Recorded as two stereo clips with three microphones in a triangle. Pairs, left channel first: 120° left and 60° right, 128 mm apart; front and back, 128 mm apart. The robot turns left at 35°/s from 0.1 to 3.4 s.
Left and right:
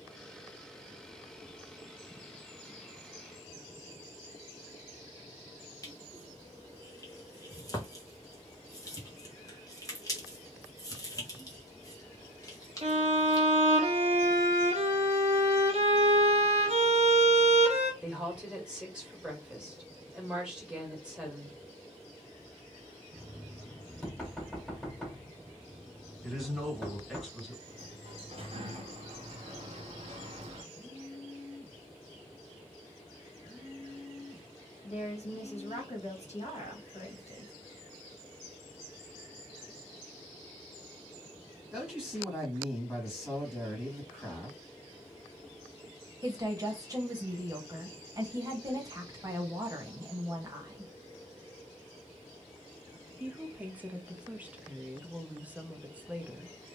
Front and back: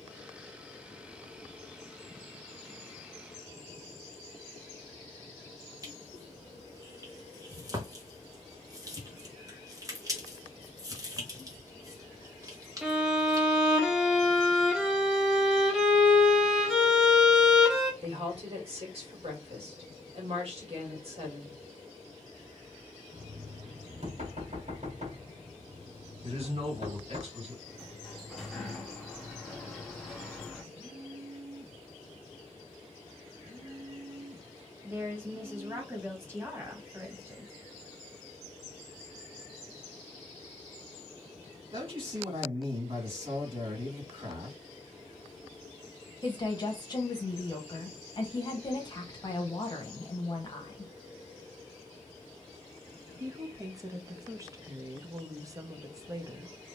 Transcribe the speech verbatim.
They halted at six for breakfast and marched again at seven. It is noble, exquisite. There's Missus Rockerbilt's tiara, for instance. Don't you see what I mean by the solidarity of the crowd? His digestion was mediocre, and he had been attacked by a watering in one eye. He who paints it at the first period will lose some of its later.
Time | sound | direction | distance
5.8 | crushing | 150° left | 1.2 m
12.8 | a violin | 95° right | 1.0 m
18.0 | a woman speaking | 145° right | 1.9 m
23.1 | knocking | 155° right | 1.7 m
26.2 | a man speaking | 150° right | 2 m
27.7 | a sliding door | 85° right | 0.9 m
30.7 | a phone buzzing | 150° right | 2 m
34.8 | a woman speaking | 115° left | 1.8 m
41.7 | a man speaking | 145° right | 2 m
46.2 | a woman speaking | 20° right | 1.1 m
53.2 | a woman speaking | 135° right | 0.7 m